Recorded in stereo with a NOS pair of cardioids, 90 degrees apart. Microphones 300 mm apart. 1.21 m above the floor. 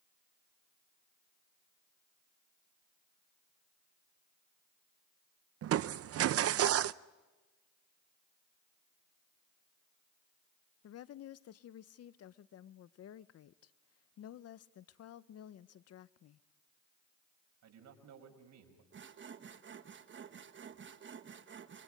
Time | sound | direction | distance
5.6 | crushing | 50° right | 0.6 m
10.8 | a woman speaking | 55° left | 0.7 m
17.6 | a man speaking | 65° right | 5.5 m
18.9 | sawing | 40° right | 1.2 m